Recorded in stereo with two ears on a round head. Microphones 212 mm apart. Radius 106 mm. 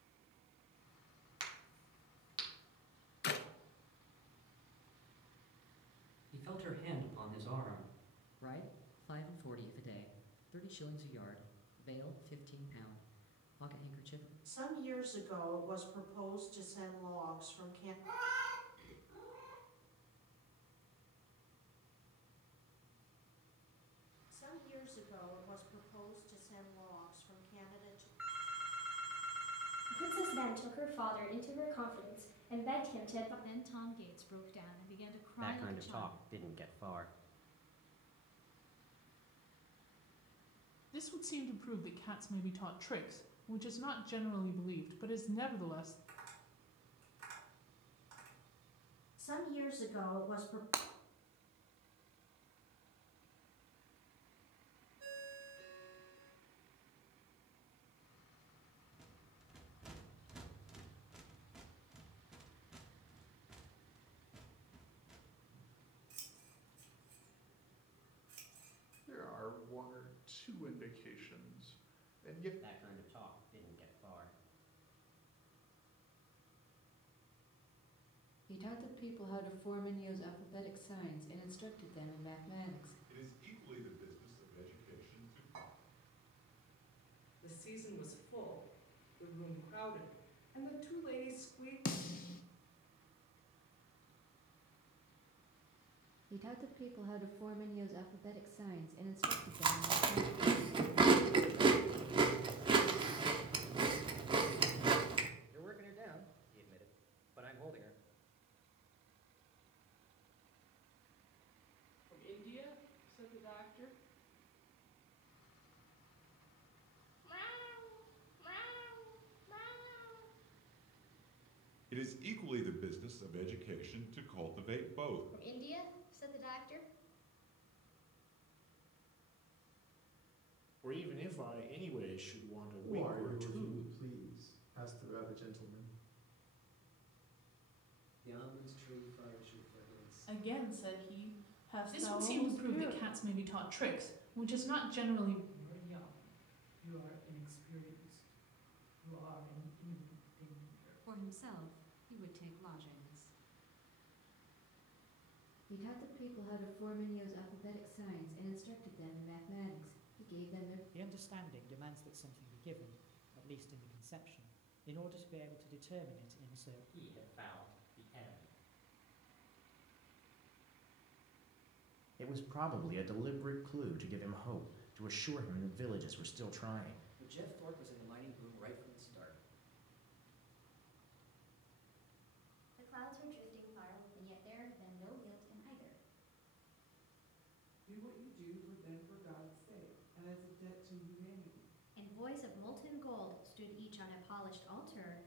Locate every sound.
1.4 s a crack: 20° right (ahead or behind), 1.8 m
3.2 s a clap: 45° left (ahead or behind), 0.5 m
6.3 s a man speaking: 45° right (ahead or behind), 3 m
8.4 s a man speaking: 50° left (ahead or behind), 0.9 m
14.4 s a woman speaking: 80° right, 4.5 m
18.0 s a cat meowing: 60° right (ahead or behind), 2.5 m
24.3 s a woman speaking: 30° left (ahead or behind), 1.4 m
28.2 s a phone ringing: 5° right (ahead or behind), 3 m
29.9 s a woman speaking: 5° left (ahead or behind), 2.5 m
33.4 s a woman speaking: 75° left (ahead or behind), 0.9 m
35.4 s a man speaking: 10° right (ahead or behind), 0.5 m
40.9 s a woman speaking: 15° left (ahead or behind), 0.7 m
46.1 s tapping: 80° right, 4.5 m
49.2 s a woman speaking: 60° left (ahead or behind), 1.2 m
50.7 s breaking glass: 10° right (ahead or behind), 0.6 m
55.0 s a ringtone: 75° right (ahead or behind), 4.5 m
58.9 s a rattle: 5° right (ahead or behind), 1.1 m
65.5 s scissors: 65° right (ahead or behind), 3 m
69.1 s a man speaking: 5° left (ahead or behind), 1.3 m
72.6 s a man speaking: 10° right (ahead or behind), 1.3 m
78.5 s a woman speaking: 20° left (ahead or behind), 1.3 m
83.1 s a man speaking: 70° right (ahead or behind), 4 m
85.5 s a clink: 75° right (ahead or behind), 4.5 m
87.4 s a woman speaking: 40° left (ahead or behind), 2.5 m
91.8 s a snare drum: 40° left (ahead or behind), 0.6 m
96.3 s a woman speaking: 15° right (ahead or behind), 0.6 m
99.2 s chewing: 20° right (ahead or behind), 0.8 m
105.5 s a man speaking: 5° right (ahead or behind), 1.1 m
112.1 s a woman speaking: 10° left (ahead or behind), 2 m
117.2 s a cat meowing: 20° left (ahead or behind), 0.8 m
121.9 s a man speaking: 25° right (ahead or behind), 0.9 m
125.3 s a woman speaking: 40° left (ahead or behind), 1.0 m
130.8 s a man speaking: centre (ahead or behind), 1.5 m
132.8 s a man speaking: 65° right (ahead or behind), 4 m
138.2 s a man speaking: 55° right (ahead or behind), 3 m
140.3 s a woman speaking: 20° left (ahead or behind), 1.6 m
141.9 s a woman speaking: 35° right (ahead or behind), 1.8 m
145.5 s a woman speaking: 75° right (ahead or behind), 3.5 m
151.1 s a woman speaking: 65° right (ahead or behind), 1.2 m
155.7 s a woman speaking: 45° left (ahead or behind), 1.2 m
160.9 s a man speaking: 25° right (ahead or behind), 0.7 m
166.9 s a man speaking: 15° left (ahead or behind), 2.5 m
172.2 s a man speaking: 15° right (ahead or behind), 0.7 m
177.2 s a man speaking: 75° right (ahead or behind), 2 m
182.8 s a woman speaking: 45° right (ahead or behind), 2.5 m
184.2 s a woman speaking: 20° right (ahead or behind), 1.9 m
187.9 s a woman speaking: 60° right (ahead or behind), 4.5 m
192.0 s a woman speaking: 55° left (ahead or behind), 1.4 m